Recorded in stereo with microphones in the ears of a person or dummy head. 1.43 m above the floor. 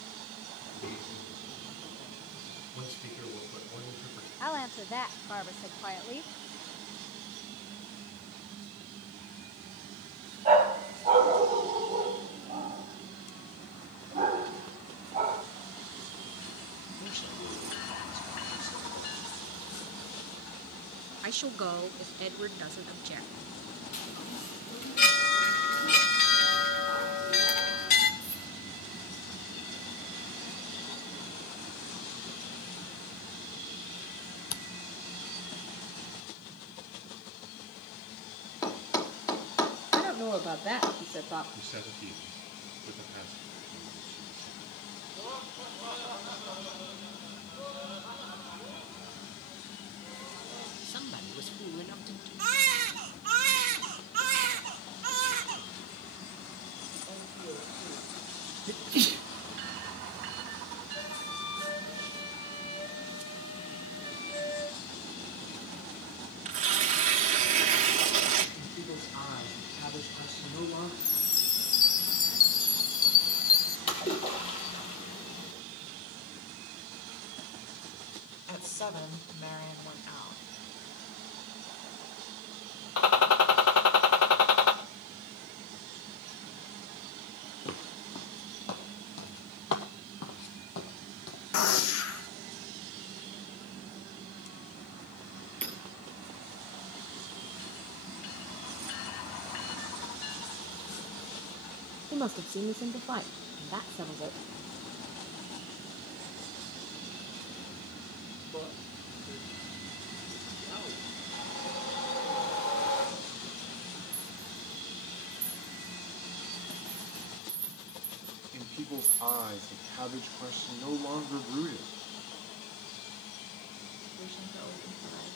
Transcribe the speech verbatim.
One speaker will put one interpreter. I'll answer that, Barbara said quietly. I shall go if Edward doesn't object. I don't know about that, he said thoughtfully. He said it even with a hand. Somebody was fool enough to do it. People's eyes, Tyler's question no longer. At seven, Marion went out. He must have seen me sing the fight, and that settles it. But, no. In people's eyes, the cabbage question no longer brooded. Wishing to open her eyes.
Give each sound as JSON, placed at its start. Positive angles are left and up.
{"t": 0.6, "sound": "a child speaking", "side_deg": 55, "distance_m": 8.5}
{"t": 2.7, "sound": "a man speaking", "side_deg": 45, "distance_m": 8.5}
{"t": 4.4, "sound": "a woman speaking", "side_deg": 15, "distance_m": 0.5}
{"t": 10.4, "sound": "a dog barking", "side_deg": -35, "distance_m": 2.0}
{"t": 17.0, "sound": "a man speaking", "side_deg": 80, "distance_m": 5.5}
{"t": 21.2, "sound": "a woman speaking", "side_deg": -70, "distance_m": 0.6}
{"t": 23.9, "sound": "a chime", "side_deg": 40, "distance_m": 3.0}
{"t": 28.2, "sound": "cutlery clinking", "side_deg": 35, "distance_m": 4.0}
{"t": 34.5, "sound": "a camera shutter", "side_deg": 75, "distance_m": 1.3}
{"t": 38.6, "sound": "a thud", "side_deg": 15, "distance_m": 1.4}
{"t": 39.9, "sound": "a woman speaking", "side_deg": -5, "distance_m": 2.0}
{"t": 41.5, "sound": "a man speaking", "side_deg": -45, "distance_m": 1.9}
{"t": 45.1, "sound": "laughter", "side_deg": 15, "distance_m": 7.0}
{"t": 50.8, "sound": "a man speaking", "side_deg": 50, "distance_m": 1.1}
{"t": 52.4, "sound": "a baby crying", "side_deg": -40, "distance_m": 1.1}
{"t": 57.1, "sound": "a woman speaking", "side_deg": 25, "distance_m": 5.0}
{"t": 58.7, "sound": "a sneeze", "side_deg": -50, "distance_m": 1.3}
{"t": 60.9, "sound": "a flute", "side_deg": 30, "distance_m": 6.0}
{"t": 66.5, "sound": "tearing paper", "side_deg": -35, "distance_m": 1.3}
{"t": 68.5, "sound": "a man speaking", "side_deg": 60, "distance_m": 4.0}
{"t": 71.0, "sound": "a chime", "side_deg": 20, "distance_m": 0.6}
{"t": 73.9, "sound": "a splash", "side_deg": 35, "distance_m": 4.5}
{"t": 78.5, "sound": "a woman speaking", "side_deg": 50, "distance_m": 3.0}
{"t": 83.0, "sound": "a gunshot", "side_deg": 80, "distance_m": 1.4}
{"t": 87.7, "sound": "footsteps", "side_deg": 35, "distance_m": 2.5}
{"t": 91.5, "sound": "a gunshot", "side_deg": 85, "distance_m": 0.9}
{"t": 95.6, "sound": "hammering", "side_deg": 5, "distance_m": 7.5}
{"t": 102.1, "sound": "a woman speaking", "side_deg": -15, "distance_m": 0.7}
{"t": 108.5, "sound": "a man speaking", "side_deg": 10, "distance_m": 5.0}
{"t": 111.3, "sound": "a whoosh", "side_deg": 60, "distance_m": 7.0}
{"t": 114.1, "sound": "a rattle", "side_deg": 45, "distance_m": 6.5}
{"t": 118.5, "sound": "a man speaking", "side_deg": -15, "distance_m": 1.8}
{"t": 124.2, "sound": "a woman speaking", "side_deg": 65, "distance_m": 4.0}